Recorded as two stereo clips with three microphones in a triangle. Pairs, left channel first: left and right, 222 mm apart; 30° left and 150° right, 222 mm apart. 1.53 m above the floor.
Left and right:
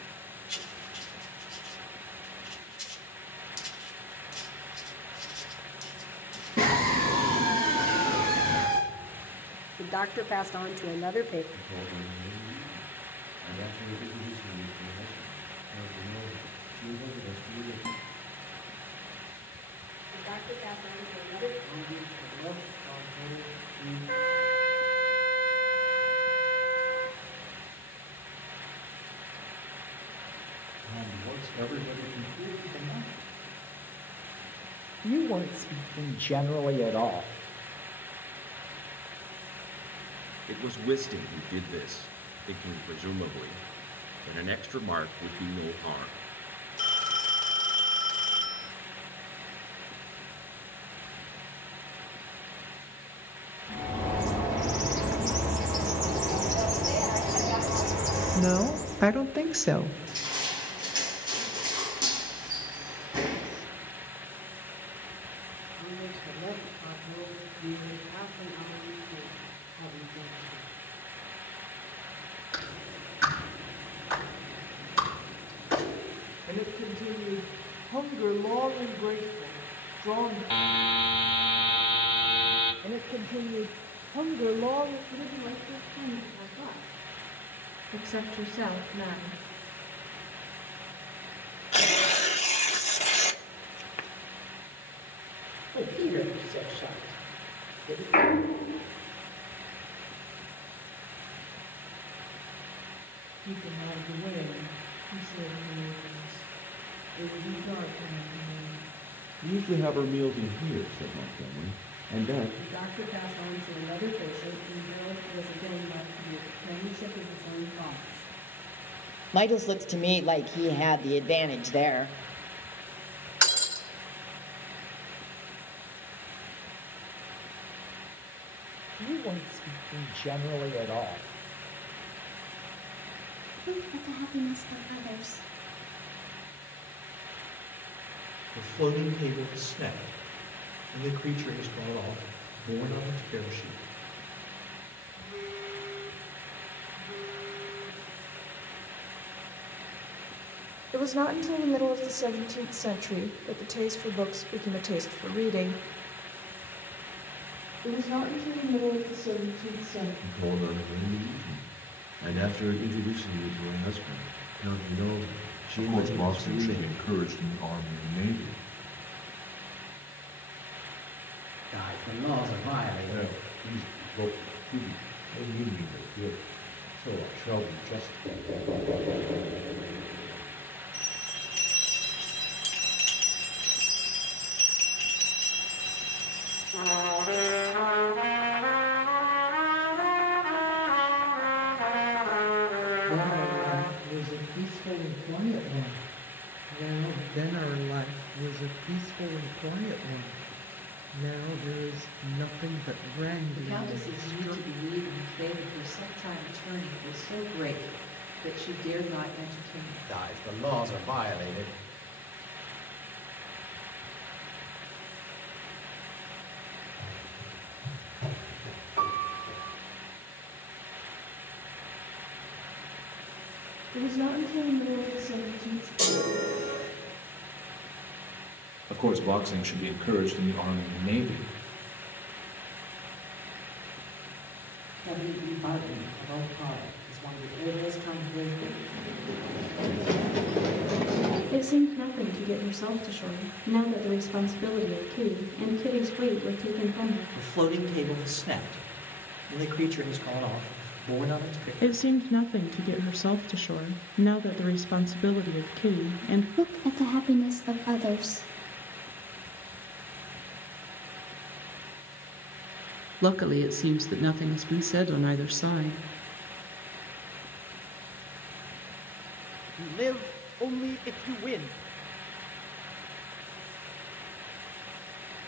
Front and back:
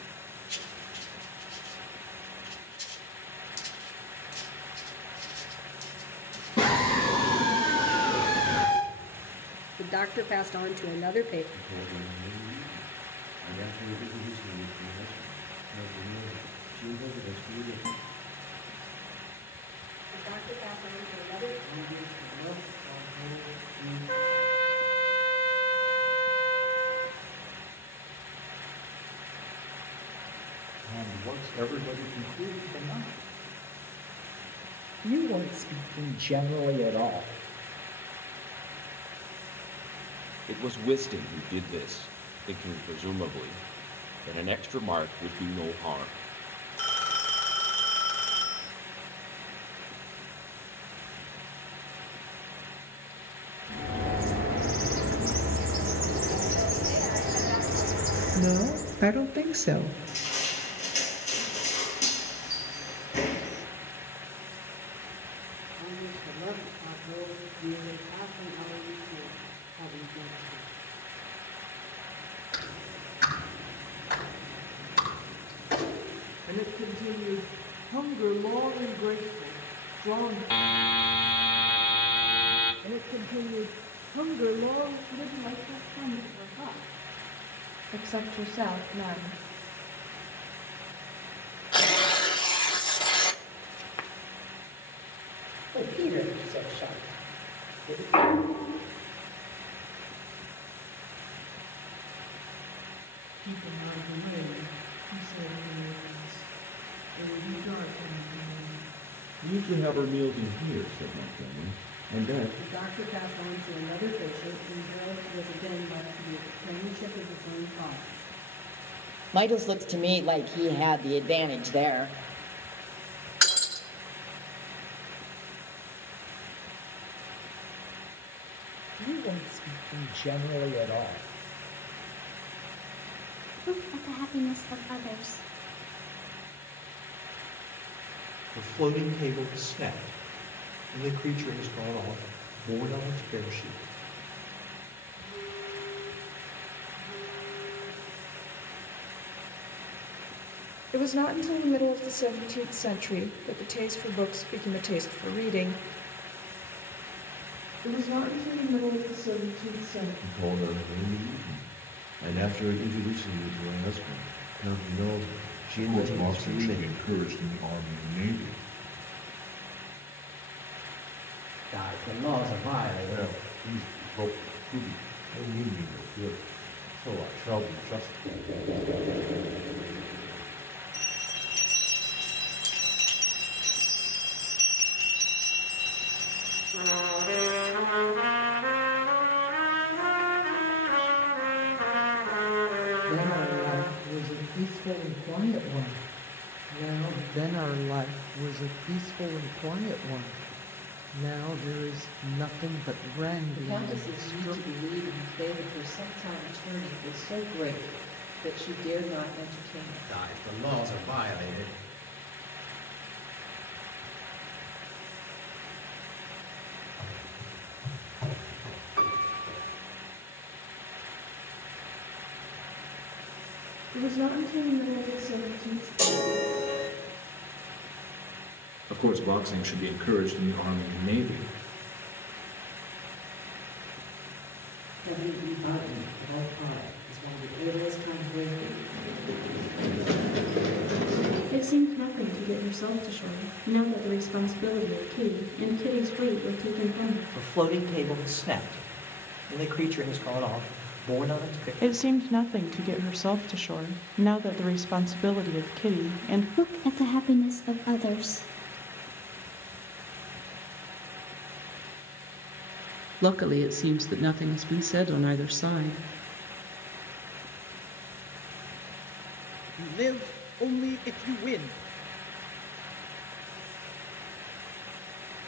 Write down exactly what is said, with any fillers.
The doctor passed on to another patient. The doctor passed on to another And what's everybody concluded tonight? You weren't speaking generally at all. It was Wystan who did this, thinking presumably that an extra mark would do no harm. No, I don't think so. Anders had left Stockville nearly half an hour before, having finished it. And it continued, hunger long and graceful, strong. And it continued, hunger long. Would you like to explain it like us? Except yourself, ma'am. Oh, Peter, said Charlotte. Did he? Keep him out of the way, he said in a low voice. It will be dark when I come in. We usually have our meals in here, said Montgomery. And then the doctor passed on to another patient, and Harold was again left to the companionship of his own thoughts. Midas looks to me like he had the advantage there. You weren't speaking generally at all. Look at the happiness of others. The floating cable has snapped, and the creature has gone off, borne on its parachute. It was not until the middle of the seventeenth century that the taste for books became a taste for reading. It was not until the middle of the seventeenth century. He called on her in the evening, and after introducing me to her husband, Count Rinaldi, she was lost to be encouraged in the army and navy. Yeah, if the laws are violated. Well, these will be broken repeatedly. They mean me no good, so I shall be just. Was a peaceful and quiet one. Now, then our life was a peaceful and quiet one. Now there is nothing but wrangling. The Countess's need to believe in the fate of her sometime attorney was so great that she dared not entertain it. Ah, if the laws are violated. It was not until the middle of the seventeenth century. Of course, boxing should be encouraged in the Army and Navy. W B Barton of Oak Park is one of the ablest congregation. It seems nothing to get herself to shore, now that the responsibility of Kitty and Kitty's weight were taken from her. The floating cable has snapped, and the creature has gone off, borne on its parachute. It seemed nothing to get herself to shore, now that the responsibility of Kitty and look at the happiness of others. Luckily, it seems that nothing has been said on either side. You live only if you win.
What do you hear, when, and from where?
0.5 s writing: 175° right, 1.9 m
6.6 s a scream: 40° right, 2.5 m
9.8 s a woman speaking: 20° left, 0.6 m
11.5 s a man speaking: 140° right, 2.5 m
17.9 s a guitar: 45° left, 1.1 m
20.1 s a woman speaking: 75° right, 6 m
21.7 s a man speaking: 155° right, 2.5 m
24.1 s a trumpet: 75° left, 1.2 m
30.9 s a man speaking: 70° right, 2 m
35.0 s a man speaking: 170° left, 0.9 m
40.5 s a man speaking: 85° right, 0.7 m
46.8 s a phone ringing: 50° right, 1.4 m
53.7 s a bird: 145° right, 4 m
58.4 s a woman speaking: straight behind, 0.8 m
60.1 s crushing: 25° right, 1.3 m
65.8 s a man speaking: 95° right, 2.5 m
72.5 s a clap: 105° right, 6.5 m
76.5 s a woman speaking: 140° right, 2 m
80.5 s a buzzer: 65° left, 1.4 m
82.8 s a woman speaking: 150° right, 0.5 m
85.1 s a woman speaking: 80° right, 2.5 m
87.9 s a woman speaking: 80° right, 1.9 m
91.7 s tearing paper: 75° left, 0.7 m
95.7 s a man speaking: 110° right, 4.5 m
98.1 s a clunk: 80° left, 0.6 m
103.4 s a woman speaking: 135° right, 3 m
109.4 s a man speaking: 170° right, 0.8 m
112.6 s a woman speaking: 130° right, 2 m
119.3 s a woman speaking: 150° left, 0.6 m
123.4 s breaking glass: 145° right, 5.5 m
129.0 s a man speaking: 5° left, 0.7 m
133.7 s a woman speaking: 55° right, 1.2 m
138.6 s a man speaking: 100° right, 2.5 m
145.2 s a phone buzzing: 90° right, 3 m
150.9 s a woman speaking: 20° right, 0.9 m
157.8 s a woman speaking: 155° right, 2 m
160.2 s a man speaking: 100° right, 1.5 m
165.8 s a man speaking: 165° left, 1.3 m
171.7 s a man speaking: 80° right, 2.5 m
173.1 s a man speaking: 135° left, 1.1 m
178.2 s knocking: 115° right, 3.5 m
180.9 s a bell: 75° right, 1.7 m
186.7 s a trumpet: 120° right, 3 m
193.1 s a woman speaking: 40° right, 2 m
197.3 s a woman speaking: 80° right, 0.6 m
203.6 s a woman speaking: 85° right, 2.5 m
210.1 s a man speaking: 160° right, 2 m
217.0 s running footsteps: 60° right, 4 m; by 219.6 s 55° right, 6.5 m
219.0 s a piano: 145° right, 2.5 m
223.9 s a woman speaking: 130° right, 3 m
226.0 s a chime: 70° right, 4.5 m
228.9 s a man speaking: 150° right, 1.6 m
235.0 s a woman speaking: 120° right, 6 m
238.6 s running footsteps: 120° right, 3.5 m; by 241.4 s 155° right, 3.5 m
241.5 s a woman speaking: 165° right, 3 m
247.3 s a man speaking: 70° right, 1.7 m
251.8 s a woman speaking: 120° left, 0.5 m
256.6 s a woman speaking: 25° right, 0.6 m
263.2 s a woman speaking: 120° right, 0.7 m
269.8 s a man speaking: 5° left, 0.5 m